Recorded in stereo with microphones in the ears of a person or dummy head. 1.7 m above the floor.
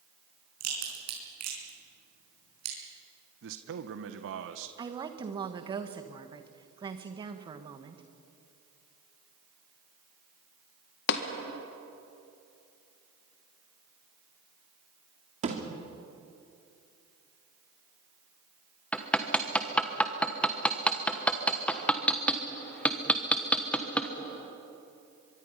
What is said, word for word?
This pilgrimage of ours. I liked him long ago, said Margaret, glancing down for a moment.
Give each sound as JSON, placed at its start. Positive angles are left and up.
{"t": 0.6, "sound": "a crack", "side_deg": -60, "distance_m": 5.0}
{"t": 3.4, "sound": "a man speaking", "side_deg": -70, "distance_m": 1.2}
{"t": 4.8, "sound": "a woman speaking", "side_deg": -30, "distance_m": 1.5}
{"t": 11.1, "sound": "tapping", "side_deg": 70, "distance_m": 1.6}
{"t": 15.4, "sound": "a thud", "side_deg": -40, "distance_m": 2.0}
{"t": 18.9, "sound": "hammering", "side_deg": 5, "distance_m": 1.1}